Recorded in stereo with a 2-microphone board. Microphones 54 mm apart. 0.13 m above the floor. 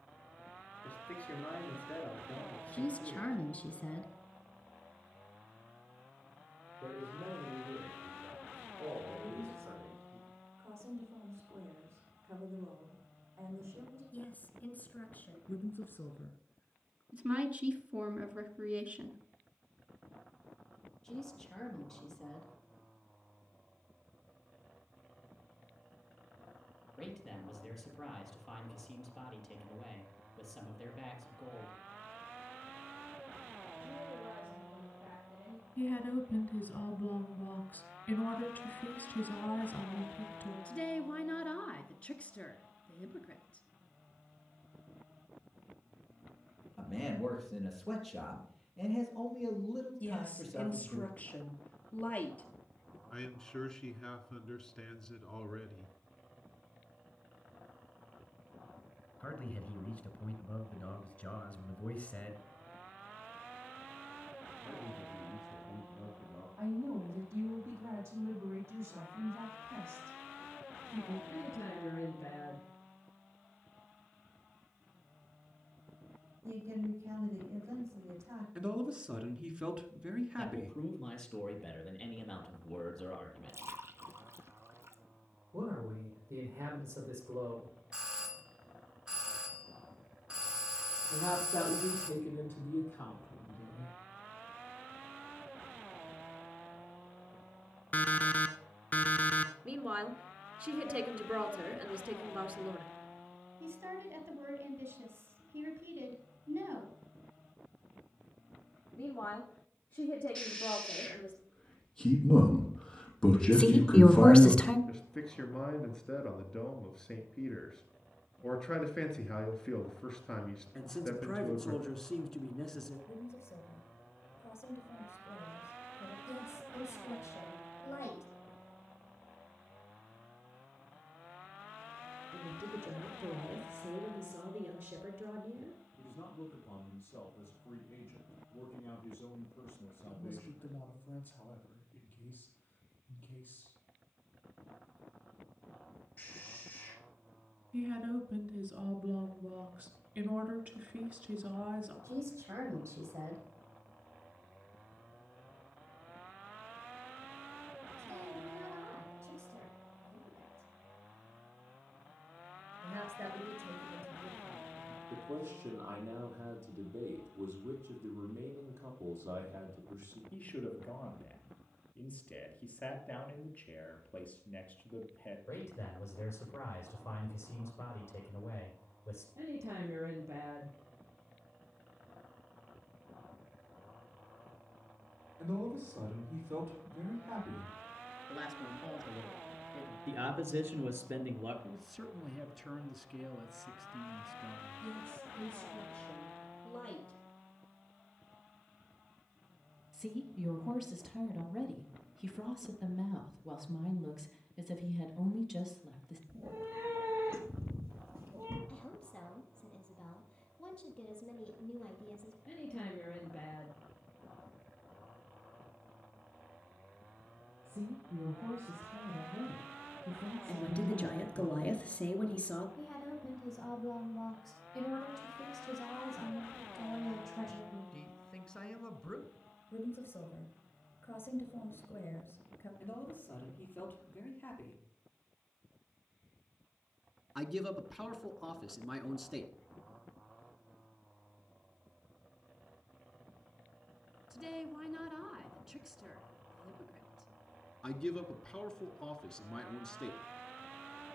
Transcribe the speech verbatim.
Just fix your mind instead on God. He's charming, she said. There is no new way. All is sunny. Crossing defined squares cover the road, and the ship is... Yes, instruction. Ribbons of silver. It's my chief form of recreation. She's charming, she said. Great then was their surprise to find Kasim's body taken away, with some of their bags of gold. He had opened his oblong box in order to feast his eyes on the picture. Today, why not I, the trickster, the hypocrite? A man works in a sweatshop and has only a little time yes, for self-instruction. Light. I am sure she half understands it already. Hardly had he reached a point above the dog's jaws when the voice said, I know that you will be glad to liberate yourself from that pest. People anytime you're in bad. They again recounted the events of the attack. And all of a sudden, he felt very happy. That will prove my story better than any amount of words or argument. What are we, the inhabitants of this globe? Perhaps that will be taken into the account one day. Meanwhile, she had taken Gibraltar and was taking Barcelona. He started at the word ambitious. He repeated, no. Meanwhile, she had taken Gibraltar and was... Keep mum, but just See, you your horse is tired. Just fix your mind instead on the dome of Saint Peter's. Or try to fancy how you'll feel the first time you step into a... And since a private soldier seems to be necessary... Ribbons of silver, crossing different squares, yes, instruction, light. And did the giant Goliath say when he saw the young shepherd draw near? He does not look upon himself as a free agent, working out his own personal salvation. Let's keep them out of France, however, in case... in case... He had opened his oblong box in order to feast his eyes on... She's charming, she said. Perhaps that would be taken into account. The question I now had to debate was which of the remaining couples I had to pursue. He should have gone then. Instead, he sat down in the chair placed next to the pet. Great then was their surprise to find Kasim's body taken away. With anytime you're in bad. And all of a sudden, he felt very happy. The last one paused a little. The opposition was spending luck. It would certainly have turned the scale at sixteen stone. Yes, instruction, light. See, your horse is tired already. He froths at the mouth, whilst mine looks as if he had only just left the... I hope so, said Isabel. One should get as many new ideas as... Anytime you're in bad. See, your horse is tired already. He froths and what did the giant Goliath say when he saw... He had opened his oblong box in order to feast his eyes on the pictorial treasure. He thinks I am a brute. Ribbons of silver, crossing to form squares. And all of a sudden, he felt very happy. I give up a powerful office in my own state. Today, why not I, the trickster, the hypocrite? I give up a powerful office in my own state.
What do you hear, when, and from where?
0.8 s a man speaking: 30° left (ahead or behind), 2.5 m
2.7 s a woman speaking: 25° left (ahead or behind), 1.3 m
6.8 s a man speaking: 70° right (ahead or behind), 4 m
9.2 s a woman speaking: 65° right (ahead or behind), 7.5 m
14.1 s a woman speaking: 35° left (ahead or behind), 1.9 m
15.5 s a woman speaking: 45° left (ahead or behind), 1.9 m
17.1 s a woman speaking: 30° right (ahead or behind), 1.4 m
21.0 s a woman speaking: 10° left (ahead or behind), 3 m
27.0 s a man speaking: centre (ahead or behind), 4 m
33.8 s a woman speaking: 45° right (ahead or behind), 3 m
35.8 s a woman speaking: 35° left (ahead or behind), 1.6 m
40.6 s a woman speaking: 25° left (ahead or behind), 1.4 m
46.8 s a man speaking: centre (ahead or behind), 3 m
50.0 s a woman speaking: 30° left (ahead or behind), 2 m
53.1 s a man speaking: 10° left (ahead or behind), 1.1 m
59.2 s a man speaking: 25° left (ahead or behind), 1.7 m
64.6 s a man speaking: 10° right (ahead or behind), 2.0 m
66.6 s a woman speaking: 60° right (ahead or behind), 6.5 m
71.3 s a woman speaking: 65° left (ahead or behind), 4.5 m
76.4 s a woman speaking: 75° right (ahead or behind), 7 m
78.5 s a man speaking: 20° right (ahead or behind), 1.6 m
80.4 s a man speaking: 10° left (ahead or behind), 3 m
83.5 s a splash: 55° right (ahead or behind), 0.6 m
85.5 s a man speaking: 75° right (ahead or behind), 5.5 m
87.9 s a doorbell: 15° right (ahead or behind), 1.9 m
91.1 s a woman speaking: 40° left (ahead or behind), 4 m
97.9 s an alarm clock: 35° left (ahead or behind), 1.0 m
99.7 s a woman speaking: 30° right (ahead or behind), 1.2 m
103.6 s a woman speaking: 60° right (ahead or behind), 3 m
109.0 s a woman speaking: 35° left (ahead or behind), 6 m
110.3 s a man speaking: 10° left (ahead or behind), 4 m
113.5 s a woman speaking: 20° left (ahead or behind), 1.1 m
114.9 s a man speaking: 10° left (ahead or behind), 1.6 m
120.8 s a man speaking: 10° left (ahead or behind), 1.5 m
123.1 s a woman speaking: 60° left (ahead or behind), 2.5 m
126.3 s a woman speaking: 60° left (ahead or behind), 4.5 m
132.3 s a woman speaking: 50° right (ahead or behind), 1.6 m
136.0 s a man speaking: 35° left (ahead or behind), 4.5 m
140.1 s a woman speaking: 35° left (ahead or behind), 4 m
146.2 s a man speaking: 35° left (ahead or behind), 6.5 m
147.7 s a woman speaking: 30° right (ahead or behind), 1.7 m
152.0 s a woman speaking: 75° right (ahead or behind), 5.5 m
158.0 s a woman speaking: 75° right (ahead or behind), 5.5 m
162.8 s a woman speaking: 50° right (ahead or behind), 2 m
165.1 s a man speaking: 60° right (ahead or behind), 3.5 m
170.3 s a man speaking: 30° left (ahead or behind), 2.5 m
175.5 s a man speaking: 55° left (ahead or behind), 6 m
179.3 s a woman speaking: 70° right (ahead or behind), 7 m
185.4 s a man speaking: 55° right (ahead or behind), 6 m
188.3 s a woman speaking: centre (ahead or behind), 2.0 m
190.1 s a man speaking: 55° right (ahead or behind), 1.7 m
191.6 s a man speaking: centre (ahead or behind), 1.2 m
194.8 s a woman speaking: 20° left (ahead or behind), 4.5 m
199.9 s a woman speaking: 5° right (ahead or behind), 3 m
206.3 s a cat meowing: 55° right (ahead or behind), 2.0 m
208.7 s a woman speaking: 20° left (ahead or behind), 3 m
212.5 s a woman speaking: 15° left (ahead or behind), 2.5 m
217.7 s a woman speaking: 65° right (ahead or behind), 5 m
220.5 s a woman speaking: 25° left (ahead or behind), 2 m
222.8 s a woman speaking: 10° left (ahead or behind), 4 m
227.9 s a man speaking: 15° left (ahead or behind), 1.1 m
229.7 s a woman speaking: 50° left (ahead or behind), 2 m
232.8 s a man speaking: 35° left (ahead or behind), 3.5 m
237.3 s a man speaking: 5° right (ahead or behind), 1.1 m
244.3 s a woman speaking: 10° right (ahead or behind), 1.4 m
247.8 s a man speaking: 15° left (ahead or behind), 1.3 m